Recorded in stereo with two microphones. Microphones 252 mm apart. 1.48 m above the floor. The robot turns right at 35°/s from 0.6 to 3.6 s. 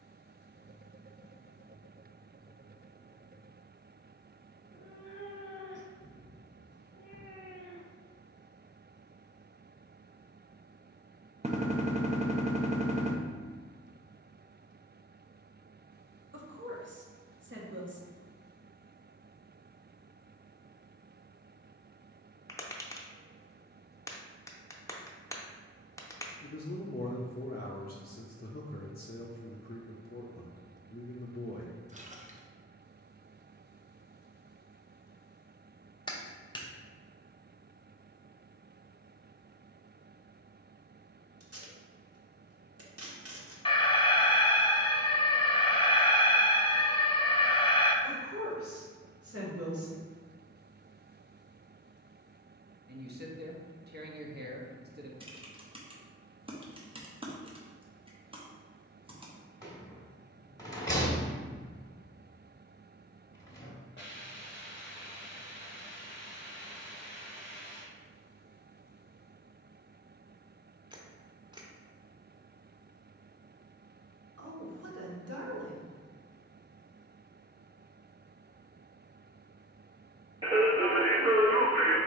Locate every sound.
4.5 s a cat meowing: 45° right (ahead or behind), 0.9 m
11.4 s a gunshot: 25° right (ahead or behind), 0.5 m
16.3 s a woman speaking: 50° right (ahead or behind), 1.0 m
22.5 s tapping: 10° left (ahead or behind), 0.6 m
26.4 s a man speaking: 40° left (ahead or behind), 0.5 m
31.9 s a splash: 30° right (ahead or behind), 0.6 m
36.1 s a clap: 20° left (ahead or behind), 0.7 m
41.4 s tape being pulled: 70° right (ahead or behind), 1.0 m
43.6 s an alarm: 20° left (ahead or behind), 0.5 m
48.0 s a woman speaking: 65° right (ahead or behind), 1.7 m
52.9 s a man speaking: 40° right (ahead or behind), 0.8 m
55.2 s typing on a keyboard: 20° right (ahead or behind), 0.8 m
59.6 s a rattle: 15° left (ahead or behind), 1.0 m
64.0 s a hiss: 45° left (ahead or behind), 1.0 m
70.9 s a camera shutter: 15° right (ahead or behind), 0.6 m
74.4 s a woman speaking: 70° right (ahead or behind), 1.2 m
80.4 s singing: 15° right (ahead or behind), 1.6 m